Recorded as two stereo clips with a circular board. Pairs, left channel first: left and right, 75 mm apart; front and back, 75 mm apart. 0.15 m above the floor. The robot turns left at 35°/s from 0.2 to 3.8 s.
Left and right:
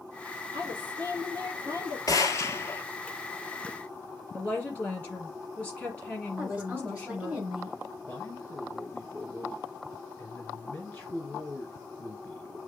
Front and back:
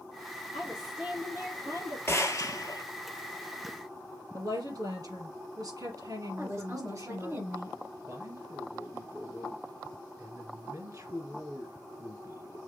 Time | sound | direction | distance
0.5 | a woman speaking | 85° right | 3.5 m
2.1 | a gunshot | 55° left | 0.7 m
4.3 | a woman speaking | 165° left | 3.5 m
6.4 | a woman speaking | 160° right | 2 m
8.1 | a man speaking | 155° left | 1.7 m